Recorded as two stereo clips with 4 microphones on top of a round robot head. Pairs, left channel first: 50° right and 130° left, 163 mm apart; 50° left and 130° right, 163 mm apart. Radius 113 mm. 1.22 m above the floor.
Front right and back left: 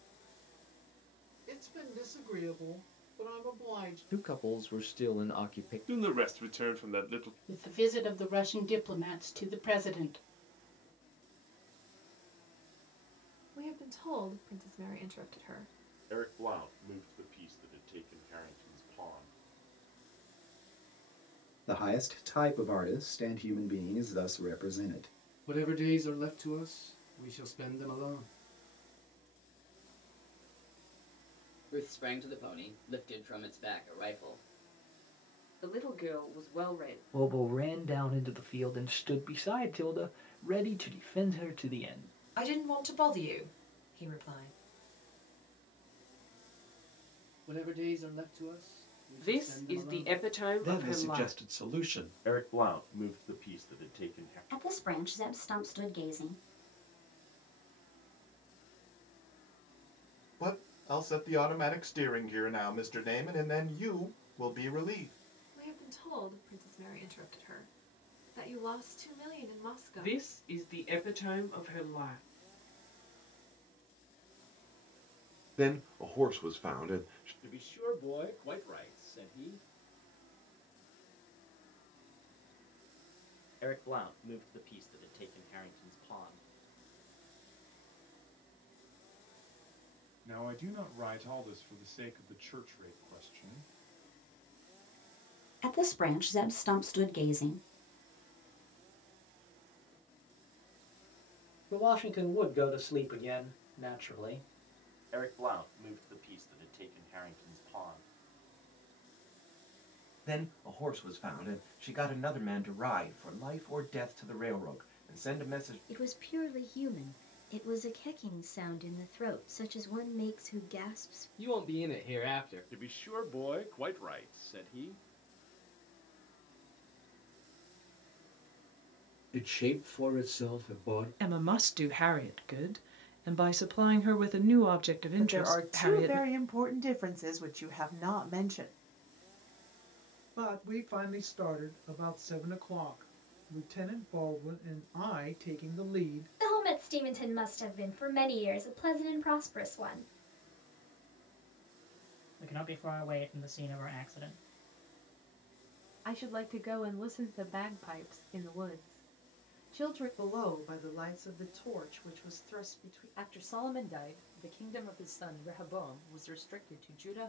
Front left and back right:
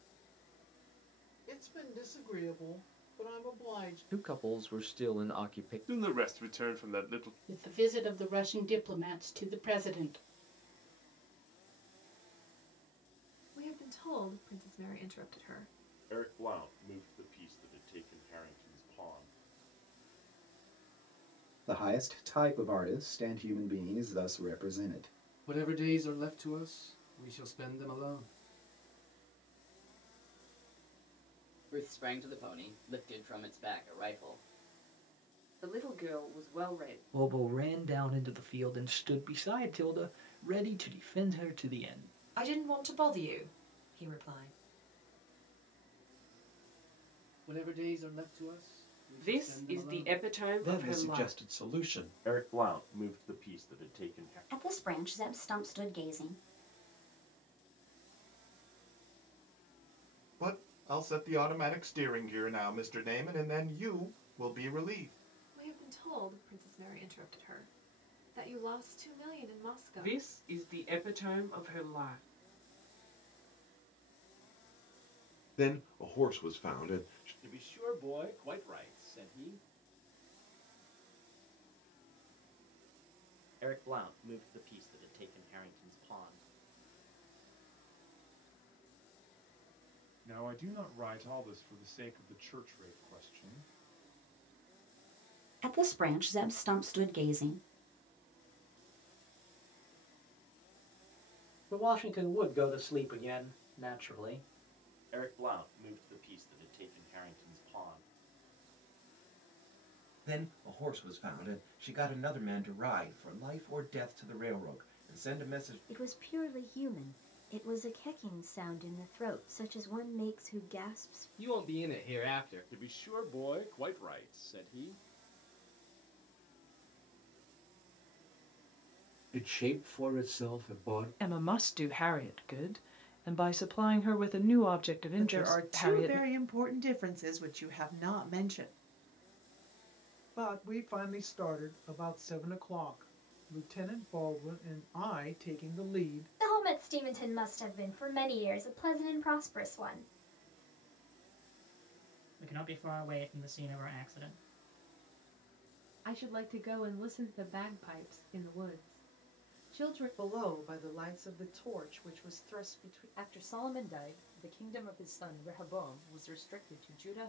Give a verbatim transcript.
It's been disagreeable, but I'm obliged. Two couples were still in occupation. Soon the rest returned from that little... with the visit of the Russian diplomats to the president. We have been told, Princess Mary interrupted her. Eric Blount moved the piece that had taken Harrington's pawn. The highest type of artist and human being is thus represented. Whatever days are left to us, we shall spend them alone. Ruth sprang to the pony, lifted from its back a rifle. The little girl was well ready. Bobo ran down into the field and stood beside Tilda, ready to defend her to the end. I didn't want to bother you, he replied. Whatever days are left to us, this is the epitome then of her the suggested life. Solution. Eric Blount moved the piece that had taken her. At this branch, Zeb Stump stood gazing. But I'll set the automatic steering gear now, Mister Damon, and then you will be relieved. We have been told, Princess Mary interrupted her, that you lost two million in Moscow. This is the epitome of her life. Then a horse was found, and... To be sure, boy, quite right, said he. Eric Blount moved the piece that had taken Harrington's pawn. Now, I do not write all this for the sake of the church rape question. At this branch, Zeb Stump stood gazing. The Washington would go to sleep again, naturally. Eric Blount moved the piece that had taken Harrington's pawn. Then a horse was found, and she got another man to ride for life or death to the railroad and send a message. It was purely human. It was a kecking sound in the throat, such as one makes who gasps. You won't be in it hereafter. To be sure, boy, quite right, said he. It shaped for itself a body. Emma must do Harriet good, and by supplying her with a new object of interest, but there are two Harriet... very important differences which you have not mentioned. But we finally started about seven o'clock. Lieutenant Baldwin and I taking the lead. The home at Steventon must have been for many years a pleasant and prosperous one. We cannot be far away from the scene of our accident. I should like to go and listen to the bagpipes in the woods. Children below by the lights of the torch which was thrust between. After Solomon died, the kingdom of his son Rehoboam was restricted to Judah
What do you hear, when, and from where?
1.5 s a woman speaking: 110° left, 1.0 m
4.1 s a man speaking: 50° right, 0.5 m
5.9 s a man speaking: 170° left, 0.7 m
7.5 s a woman speaking: 90° right, 1.4 m
13.6 s a woman speaking: 70° left, 0.6 m
16.1 s a man speaking: 105° left, 0.9 m
21.7 s a man speaking: 65° right, 1.1 m
25.5 s a man speaking: 15° right, 1.5 m
31.7 s a man speaking: 60° right, 1.4 m
35.6 s a woman speaking: 60° right, 1.2 m
37.1 s a man speaking: 130° right, 0.6 m
42.4 s a woman speaking: 85° right, 1.4 m
47.5 s a man speaking: 175° right, 0.8 m
49.2 s a woman speaking: 105° right, 0.9 m
50.6 s a man speaking: 170° left, 1.1 m
52.2 s a man speaking: 30° right, 0.6 m
54.5 s a woman speaking: 40° right, 1.3 m
60.4 s a man speaking: 90° right, 1.1 m
65.5 s a woman speaking: 85° right, 1.5 m
70.0 s a woman speaking: 65° right, 1.4 m
75.6 s a man speaking: 55° left, 0.6 m
77.4 s a man speaking: 60° right, 1.3 m
83.6 s a man speaking: 90° right, 0.7 m
90.2 s a man speaking: 175° right, 1.3 m
95.6 s a woman speaking: 90° right, 1.0 m
101.7 s a man speaking: 30° right, 1.1 m
105.1 s a man speaking: 155° right, 1.2 m
110.3 s a man speaking: 130° right, 1.0 m
115.9 s a woman speaking: 30° right, 0.6 m
121.4 s a man speaking: 10° left, 0.6 m
122.7 s a man speaking: 25° left, 0.6 m
129.3 s a man speaking: 50° right, 1.4 m
131.2 s a woman speaking: 130° left, 0.5 m
135.2 s a woman speaking: 155° right, 0.7 m
140.4 s a woman speaking: 135° left, 0.8 m
146.4 s a woman speaking: 20° right, 1.5 m
152.4 s a man speaking: 120° right, 0.9 m
156.1 s a woman speaking: 150° right, 0.6 m
160.2 s a woman speaking: 45° right, 1.2 m
163.2 s a woman speaking: 10° right, 0.8 m